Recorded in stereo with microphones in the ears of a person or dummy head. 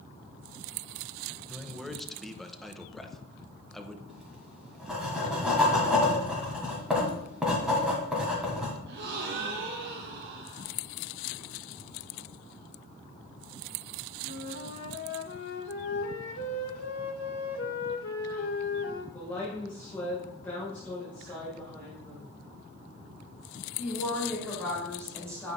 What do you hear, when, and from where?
1.5 s a man speaking: 5° left (ahead or behind), 0.7 m
4.1 s writing: centre (ahead or behind), 1.8 m
8.9 s a gasp: 60° right (ahead or behind), 1.2 m
14.2 s a flute: 80° left, 1.3 m
19.1 s a woman speaking: 15° left (ahead or behind), 1.3 m
23.8 s a woman speaking: 10° left (ahead or behind), 3 m